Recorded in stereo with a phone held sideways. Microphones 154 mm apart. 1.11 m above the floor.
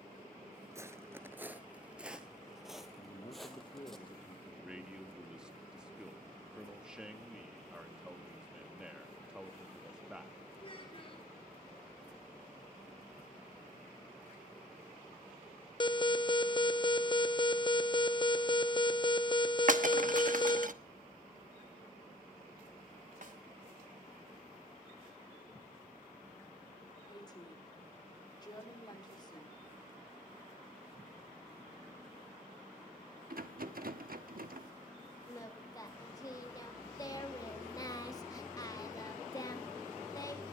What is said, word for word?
Most of the crew are looking for the radio who was spilled. Colonel Shang Li, our intelligence man there, teleported us back. German lentil soup. Look at Tina, they're really nice. I love them. They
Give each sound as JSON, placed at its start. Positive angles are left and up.
{"t": 0.7, "sound": "footsteps", "side_deg": -20, "distance_m": 1.1}
{"t": 3.0, "sound": "a man speaking", "side_deg": 30, "distance_m": 1.6}
{"t": 4.5, "sound": "a man speaking", "side_deg": -5, "distance_m": 1.9}
{"t": 10.6, "sound": "a child speaking", "side_deg": 35, "distance_m": 3.0}
{"t": 15.8, "sound": "an alarm", "side_deg": 30, "distance_m": 0.5}
{"t": 19.7, "sound": "breaking glass", "side_deg": -60, "distance_m": 1.0}
{"t": 23.2, "sound": "a snare drum", "side_deg": -60, "distance_m": 2.5}
{"t": 27.1, "sound": "a woman speaking", "side_deg": 30, "distance_m": 4.0}
{"t": 33.3, "sound": "a rattle", "side_deg": -70, "distance_m": 1.0}
{"t": 35.3, "sound": "singing", "side_deg": 25, "distance_m": 1.5}